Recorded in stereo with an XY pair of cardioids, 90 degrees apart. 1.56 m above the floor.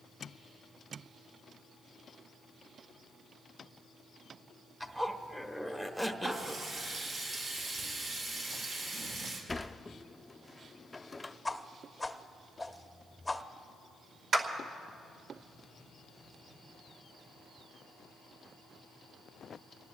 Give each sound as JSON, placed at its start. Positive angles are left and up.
{"t": 4.8, "sound": "a zipper", "azimuth_deg": -10, "distance_m": 1.2}
{"t": 6.2, "sound": "a running tap", "azimuth_deg": -65, "distance_m": 5.5}
{"t": 9.5, "sound": "a sliding door", "azimuth_deg": 15, "distance_m": 0.6}
{"t": 11.4, "sound": "a whoosh", "azimuth_deg": 15, "distance_m": 0.9}
{"t": 14.3, "sound": "a clap", "azimuth_deg": -50, "distance_m": 2.0}